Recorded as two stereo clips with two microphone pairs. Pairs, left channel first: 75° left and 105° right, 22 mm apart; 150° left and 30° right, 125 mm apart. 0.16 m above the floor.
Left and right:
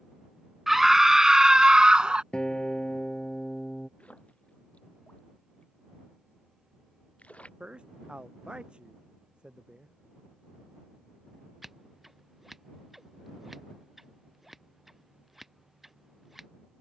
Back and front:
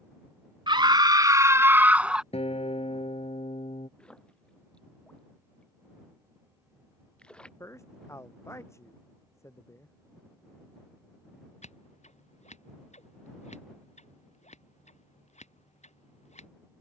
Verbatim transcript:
First, I'll bite you, said the bear.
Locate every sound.
0.7 s a scream: 30° right; by 2.2 s 115° right
2.3 s a guitar: 120° left
4.0 s a splash: 70° left
7.6 s a man speaking: 145° right
11.6 s scissors: 175° left